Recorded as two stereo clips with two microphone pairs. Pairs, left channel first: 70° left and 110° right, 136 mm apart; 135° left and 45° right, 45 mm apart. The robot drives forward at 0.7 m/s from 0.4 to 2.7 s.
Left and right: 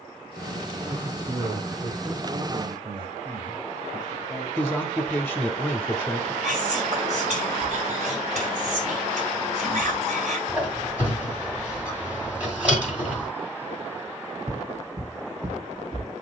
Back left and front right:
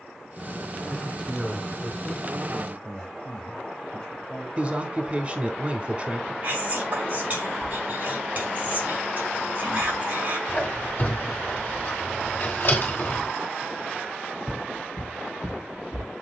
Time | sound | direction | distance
0.9 | a man speaking | 100° right | 0.9 m
4.6 | a man speaking | 25° right | 1.1 m
6.4 | whispering | 100° right | 3.5 m
10.5 | a squeak | 170° left | 2.5 m
14.5 | footsteps | 170° right | 1.0 m